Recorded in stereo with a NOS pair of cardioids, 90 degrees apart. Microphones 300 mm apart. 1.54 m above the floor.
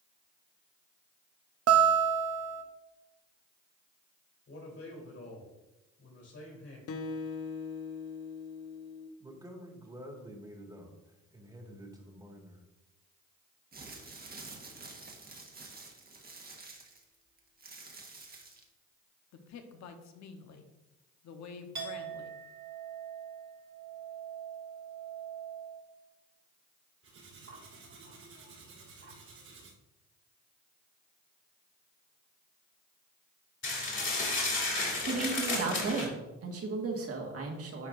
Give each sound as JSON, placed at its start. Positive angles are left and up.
{"t": 1.7, "sound": "a guitar", "azimuth_deg": -55, "distance_m": 0.8}
{"t": 4.5, "sound": "a man speaking", "azimuth_deg": 50, "distance_m": 3.0}
{"t": 6.9, "sound": "a guitar", "azimuth_deg": 50, "distance_m": 0.6}
{"t": 9.2, "sound": "a man speaking", "azimuth_deg": -10, "distance_m": 1.7}
{"t": 13.7, "sound": "crumpling", "azimuth_deg": -30, "distance_m": 1.3}
{"t": 19.3, "sound": "a man speaking", "azimuth_deg": 65, "distance_m": 1.0}
{"t": 21.8, "sound": "a clink", "azimuth_deg": -70, "distance_m": 2.5}
{"t": 27.0, "sound": "cutlery clinking", "azimuth_deg": -65, "distance_m": 2.5}
{"t": 33.6, "sound": "dishes clattering", "azimuth_deg": 40, "distance_m": 2.5}
{"t": 35.1, "sound": "a woman speaking", "azimuth_deg": -50, "distance_m": 1.6}